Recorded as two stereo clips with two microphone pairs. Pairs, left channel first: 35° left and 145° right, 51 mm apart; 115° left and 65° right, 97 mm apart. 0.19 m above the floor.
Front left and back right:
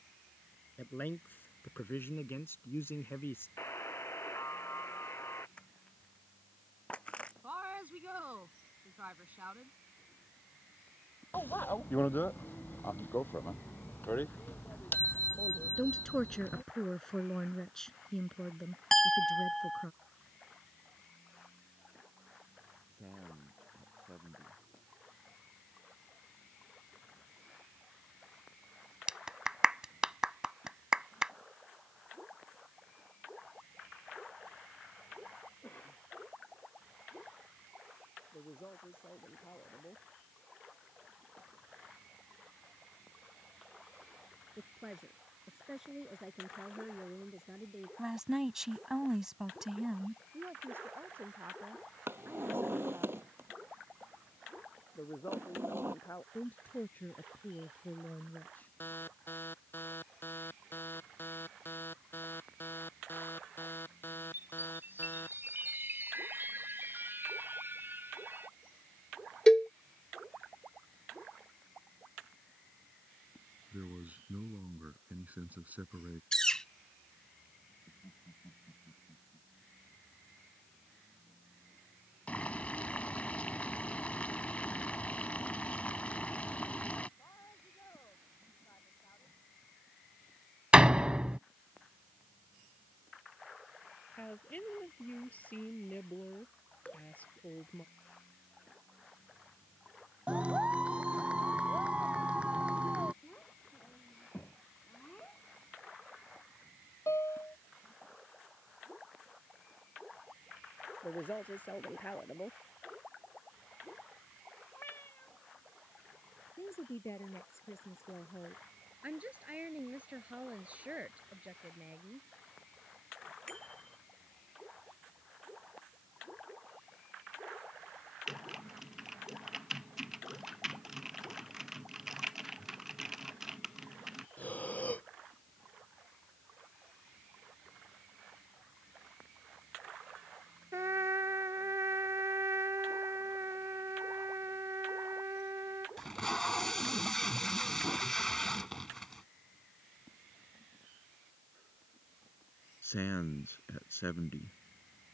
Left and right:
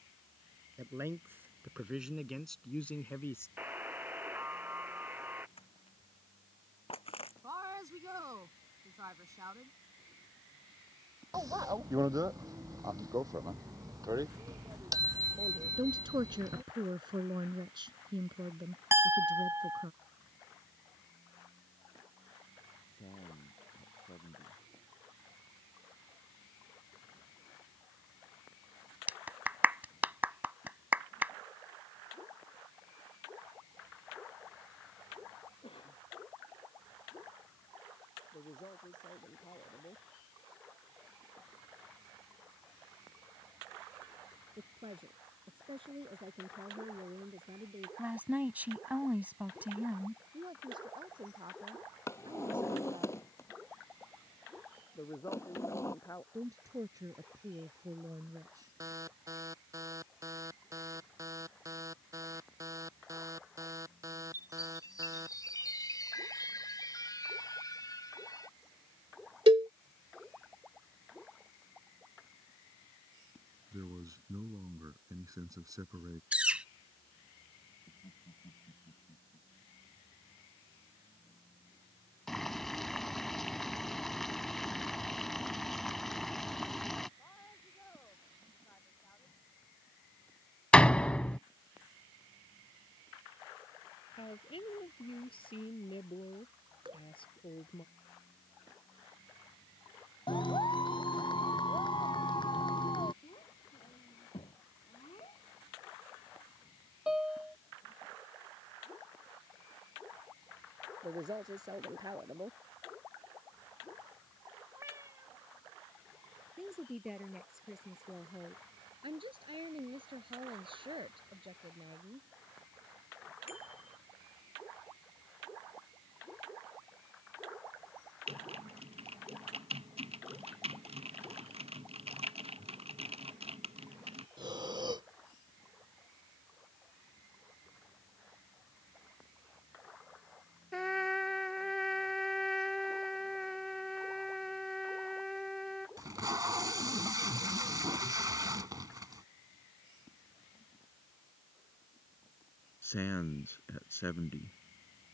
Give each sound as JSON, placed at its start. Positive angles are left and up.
{"t": 0.8, "sound": "a man speaking", "azimuth_deg": -10}
{"t": 3.6, "sound": "a buzzer", "azimuth_deg": 5}
{"t": 5.6, "sound": "crushing", "azimuth_deg": 100}
{"t": 7.4, "sound": "a woman speaking", "azimuth_deg": -100}
{"t": 11.3, "sound": "a bicycle bell", "azimuth_deg": -10}
{"t": 15.8, "sound": "a woman speaking", "azimuth_deg": -40}
{"t": 18.9, "sound": "a clink", "azimuth_deg": -40}
{"t": 22.9, "sound": "a man speaking", "azimuth_deg": 140}
{"t": 29.1, "sound": "a clap", "azimuth_deg": -100}
{"t": 35.6, "sound": "a cough", "azimuth_deg": 90}
{"t": 38.3, "sound": "a woman speaking", "azimuth_deg": 75}
{"t": 44.6, "sound": "a woman speaking", "azimuth_deg": -65}
{"t": 48.0, "sound": "a woman speaking", "azimuth_deg": -90}
{"t": 50.3, "sound": "a woman speaking", "azimuth_deg": -100}
{"t": 52.1, "sound": "a drawer", "azimuth_deg": 175}
{"t": 55.0, "sound": "a woman speaking", "azimuth_deg": 55}
{"t": 56.3, "sound": "a woman speaking", "azimuth_deg": -15}
{"t": 58.8, "sound": "an alarm", "azimuth_deg": -10}
{"t": 64.3, "sound": "a chime", "azimuth_deg": 170}
{"t": 69.5, "sound": "a cowbell", "azimuth_deg": -40}
{"t": 73.7, "sound": "a man speaking", "azimuth_deg": -100}
{"t": 76.3, "sound": "a bird", "azimuth_deg": -15}
{"t": 77.9, "sound": "laughter", "azimuth_deg": 70}
{"t": 82.3, "sound": "boiling", "azimuth_deg": 30}
{"t": 87.2, "sound": "a woman speaking", "azimuth_deg": 45}
{"t": 90.7, "sound": "a door slam", "azimuth_deg": 180}
{"t": 94.2, "sound": "a woman speaking", "azimuth_deg": 95}
{"t": 96.8, "sound": "dripping", "azimuth_deg": -30}
{"t": 100.3, "sound": "a clap", "azimuth_deg": 150}
{"t": 103.2, "sound": "a child speaking", "azimuth_deg": 100}
{"t": 107.1, "sound": "a piano", "azimuth_deg": 20}
{"t": 111.0, "sound": "a woman speaking", "azimuth_deg": -20}
{"t": 114.7, "sound": "a cat meowing", "azimuth_deg": -5}
{"t": 116.6, "sound": "a woman speaking", "azimuth_deg": 20}
{"t": 119.0, "sound": "a woman speaking", "azimuth_deg": -85}
{"t": 123.5, "sound": "a bicycle bell", "azimuth_deg": 110}
{"t": 128.3, "sound": "typing on a keyboard", "azimuth_deg": -60}
{"t": 134.4, "sound": "breathing", "azimuth_deg": -20}
{"t": 140.7, "sound": "a trumpet", "azimuth_deg": -155}
{"t": 146.0, "sound": "tape being pulled", "azimuth_deg": -40}
{"t": 152.8, "sound": "a man speaking", "azimuth_deg": 55}